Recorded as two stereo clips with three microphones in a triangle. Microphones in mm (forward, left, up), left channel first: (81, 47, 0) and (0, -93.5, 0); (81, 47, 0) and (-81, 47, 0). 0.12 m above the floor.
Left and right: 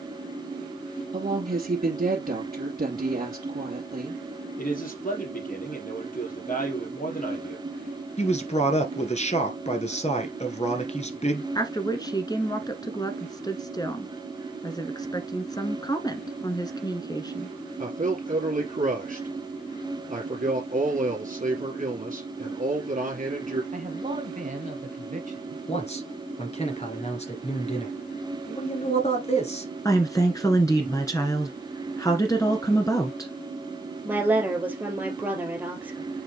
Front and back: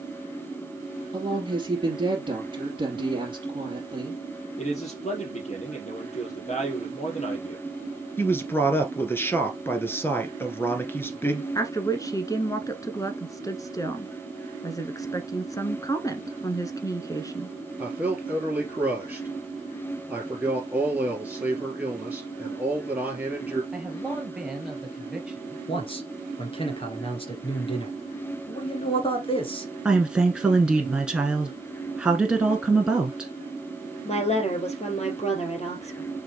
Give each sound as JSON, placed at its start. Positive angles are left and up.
{"t": 1.1, "sound": "a woman speaking", "azimuth_deg": -130, "distance_m": 2.5}
{"t": 4.6, "sound": "a man speaking", "azimuth_deg": 40, "distance_m": 4.0}
{"t": 8.2, "sound": "a man speaking", "azimuth_deg": 70, "distance_m": 1.5}
{"t": 11.6, "sound": "a woman speaking", "azimuth_deg": 35, "distance_m": 1.1}
{"t": 17.8, "sound": "a man speaking", "azimuth_deg": -100, "distance_m": 2.5}
{"t": 23.7, "sound": "a man speaking", "azimuth_deg": -95, "distance_m": 3.0}
{"t": 25.7, "sound": "a man speaking", "azimuth_deg": 40, "distance_m": 2.0}
{"t": 29.9, "sound": "a woman speaking", "azimuth_deg": 100, "distance_m": 1.2}
{"t": 34.0, "sound": "a woman speaking", "azimuth_deg": -40, "distance_m": 2.5}